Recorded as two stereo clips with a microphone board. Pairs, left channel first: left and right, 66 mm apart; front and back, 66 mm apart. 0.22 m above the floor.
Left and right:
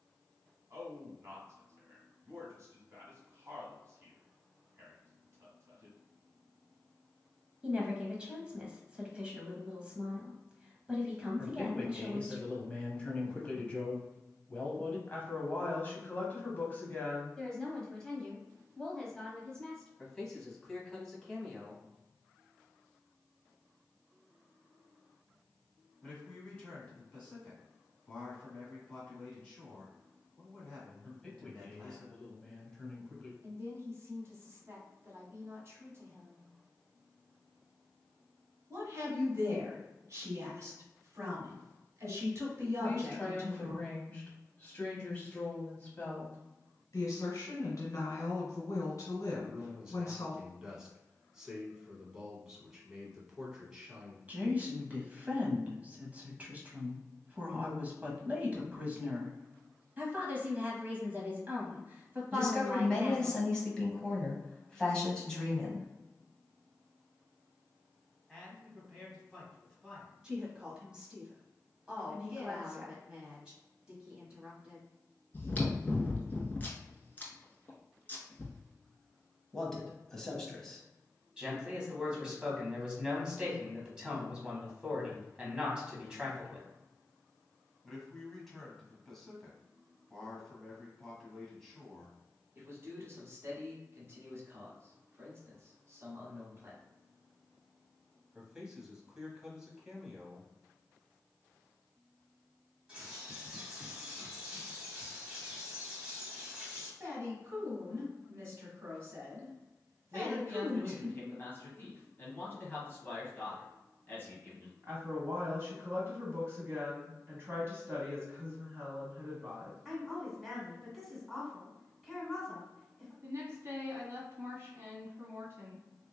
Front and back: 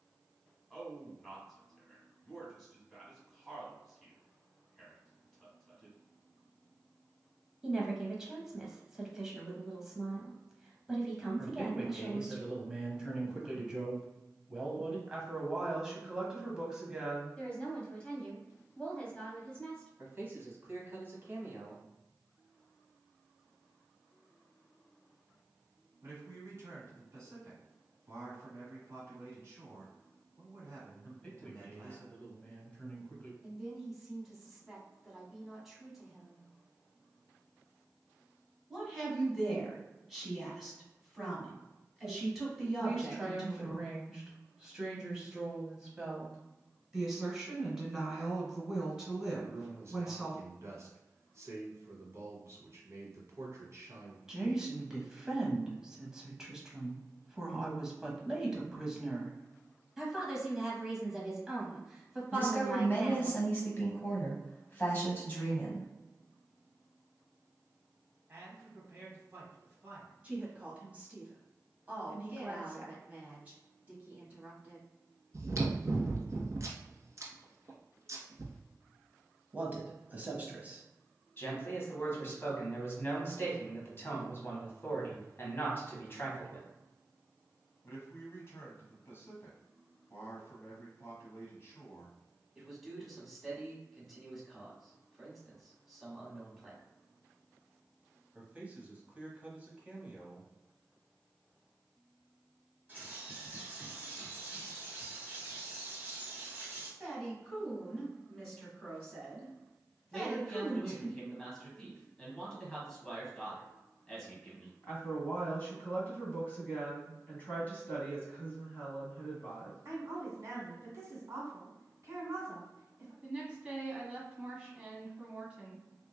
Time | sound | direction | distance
0.7 | a man speaking | 85° right | 1.9 m
7.6 | a woman speaking | 120° right | 1.0 m
11.4 | a man speaking | 125° left | 1.0 m
15.1 | a woman speaking | 115° left | 1.1 m
17.4 | a woman speaking | 35° left | 1.1 m
20.0 | a man speaking | 165° left | 1.3 m
26.0 | a man speaking | 150° left | 1.9 m
31.0 | a man speaking | 25° left | 1.1 m
33.4 | a woman speaking | 95° right | 1.7 m
38.7 | a woman speaking | 100° right | 1.8 m
42.8 | a woman speaking | 115° left | 1.0 m
46.9 | a woman speaking | 100° left | 1.7 m
49.4 | a man speaking | 170° right | 1.4 m
54.3 | a woman speaking | 110° right | 1.0 m
60.0 | a woman speaking | 105° right | 1.1 m
62.3 | a woman speaking | 25° left | 1.3 m
68.3 | a man speaking | 170° right | 1.9 m
70.2 | a woman speaking | 150° right | 1.2 m
71.9 | a woman speaking | 150° right | 1.3 m
75.3 | chewing | 150° left | 0.9 m
79.5 | a man speaking | 160° left | 1.0 m
81.4 | a man speaking | 20° right | 1.3 m
87.8 | a man speaking | 5° left | 1.3 m
92.5 | a man speaking | 90° right | 1.6 m
98.3 | a man speaking | 160° right | 1.1 m
102.9 | a bird | 155° right | 1.7 m
107.0 | a woman speaking | 100° right | 1.7 m
110.1 | a man speaking | 75° left | 1.7 m
114.8 | a woman speaking | 55° right | 1.8 m
119.8 | a woman speaking | 175° left | 2.0 m
123.2 | a woman speaking | 115° right | 1.8 m